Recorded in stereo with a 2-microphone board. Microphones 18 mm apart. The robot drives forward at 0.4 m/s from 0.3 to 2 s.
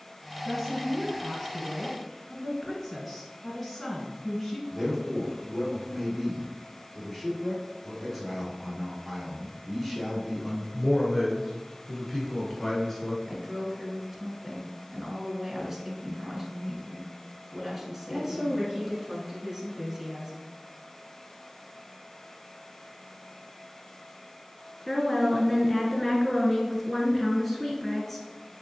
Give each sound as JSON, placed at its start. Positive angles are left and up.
{"t": 0.5, "sound": "a woman speaking", "side_deg": 15, "distance_m": 1.6}
{"t": 4.7, "sound": "a man speaking", "side_deg": 10, "distance_m": 1.8}
{"t": 10.7, "sound": "a man speaking", "side_deg": 20, "distance_m": 1.2}
{"t": 13.3, "sound": "a woman speaking", "side_deg": -10, "distance_m": 1.1}
{"t": 18.1, "sound": "a woman speaking", "side_deg": -20, "distance_m": 1.2}
{"t": 24.9, "sound": "a woman speaking", "side_deg": 10, "distance_m": 1.1}